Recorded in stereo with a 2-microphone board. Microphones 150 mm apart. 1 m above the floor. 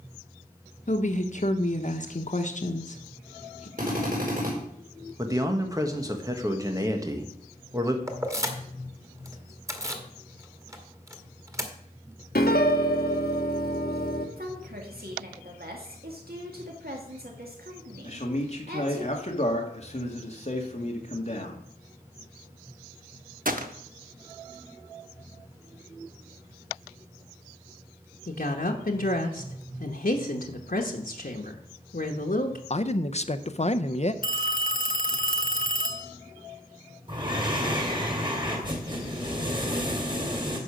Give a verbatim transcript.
Toby had cured me of asking questions. With the omnipresence of heterogeneity, or with... Some courtesy, nevertheless, is due to the presence of this company. I shall meet you tonight after dark, as soon as it is safe for me to come down. He got up and dressed, and hastened to the presence chamber, where the little... I didn't expect to find him yet.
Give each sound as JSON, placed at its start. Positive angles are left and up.
{"t": 0.9, "sound": "a woman speaking", "side_deg": 50, "distance_m": 1.1}
{"t": 3.8, "sound": "a drill", "side_deg": -60, "distance_m": 4.5}
{"t": 5.2, "sound": "a man speaking", "side_deg": -20, "distance_m": 1.3}
{"t": 8.1, "sound": "keys jangling", "side_deg": -20, "distance_m": 1.3}
{"t": 12.3, "sound": "a piano", "side_deg": 75, "distance_m": 1.4}
{"t": 14.4, "sound": "a woman speaking", "side_deg": -75, "distance_m": 2.0}
{"t": 18.1, "sound": "a man speaking", "side_deg": 45, "distance_m": 1.9}
{"t": 23.4, "sound": "a gunshot", "side_deg": -60, "distance_m": 0.8}
{"t": 28.3, "sound": "a woman speaking", "side_deg": 65, "distance_m": 1.0}
{"t": 32.7, "sound": "a man speaking", "side_deg": 45, "distance_m": 0.5}
{"t": 34.2, "sound": "a phone ringing", "side_deg": 60, "distance_m": 0.6}
{"t": 37.1, "sound": "breathing", "side_deg": -30, "distance_m": 1.7}